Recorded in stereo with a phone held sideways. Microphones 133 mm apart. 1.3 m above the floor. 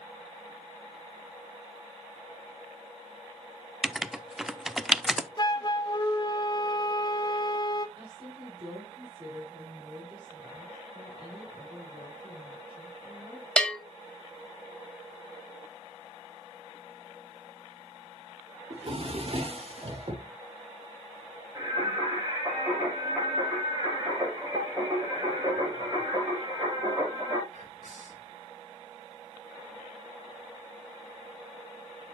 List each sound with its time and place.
3.8 s writing: 5° right (ahead or behind), 0.6 m
5.4 s a flute: 35° left (ahead or behind), 0.7 m
8.0 s a woman speaking: 45° right (ahead or behind), 4.5 m
13.6 s a bell: 10° left (ahead or behind), 1.1 m
18.7 s a drawer: 55° right (ahead or behind), 1.6 m
21.6 s singing: 20° right (ahead or behind), 7.5 m
27.5 s whispering: 85° right, 5 m